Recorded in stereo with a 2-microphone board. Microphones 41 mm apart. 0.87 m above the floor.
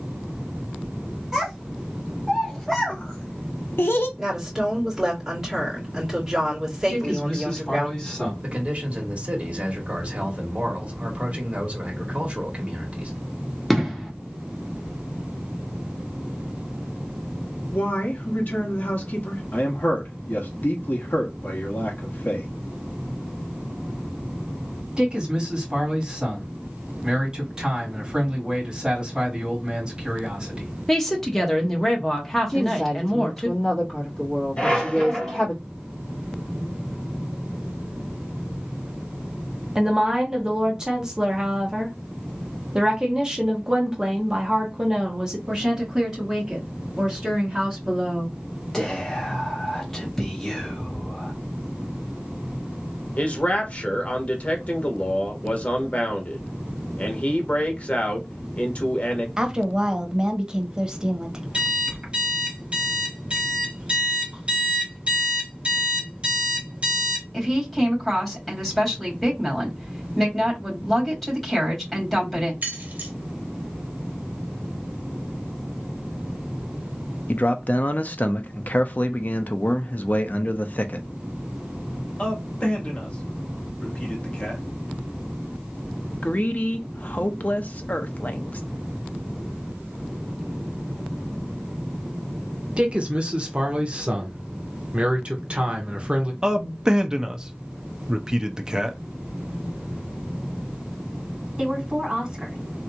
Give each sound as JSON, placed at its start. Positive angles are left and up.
{"t": 1.3, "sound": "a child speaking", "side_deg": -10, "distance_m": 1.9}
{"t": 4.2, "sound": "a woman speaking", "side_deg": -10, "distance_m": 2.5}
{"t": 6.9, "sound": "a man speaking", "side_deg": 20, "distance_m": 2.5}
{"t": 8.4, "sound": "a man speaking", "side_deg": -35, "distance_m": 1.7}
{"t": 13.7, "sound": "an explosion", "side_deg": 0, "distance_m": 1.1}
{"t": 17.7, "sound": "a woman speaking", "side_deg": 55, "distance_m": 1.1}
{"t": 19.5, "sound": "a man speaking", "side_deg": 55, "distance_m": 1.0}
{"t": 25.0, "sound": "a man speaking", "side_deg": -20, "distance_m": 2.5}
{"t": 30.9, "sound": "a woman speaking", "side_deg": 10, "distance_m": 1.3}
{"t": 32.5, "sound": "a woman speaking", "side_deg": 15, "distance_m": 2.0}
{"t": 34.6, "sound": "a squeak", "side_deg": 30, "distance_m": 2.5}
{"t": 39.8, "sound": "a woman speaking", "side_deg": -15, "distance_m": 0.8}
{"t": 45.5, "sound": "a woman speaking", "side_deg": -15, "distance_m": 1.8}
{"t": 48.7, "sound": "whispering", "side_deg": 10, "distance_m": 0.9}
{"t": 53.2, "sound": "a man speaking", "side_deg": 40, "distance_m": 1.0}
{"t": 59.4, "sound": "a woman speaking", "side_deg": -20, "distance_m": 0.8}
{"t": 61.5, "sound": "an alarm clock", "side_deg": -30, "distance_m": 2.5}
{"t": 67.3, "sound": "a woman speaking", "side_deg": 5, "distance_m": 2.5}
{"t": 72.6, "sound": "keys jangling", "side_deg": -50, "distance_m": 1.0}
{"t": 77.3, "sound": "a man speaking", "side_deg": 50, "distance_m": 0.6}
{"t": 82.2, "sound": "a man speaking", "side_deg": 35, "distance_m": 1.7}
{"t": 86.2, "sound": "a woman speaking", "side_deg": 45, "distance_m": 0.7}
{"t": 92.8, "sound": "a man speaking", "side_deg": -30, "distance_m": 0.8}
{"t": 96.4, "sound": "a man speaking", "side_deg": -15, "distance_m": 0.6}
{"t": 101.6, "sound": "a woman speaking", "side_deg": -15, "distance_m": 2.5}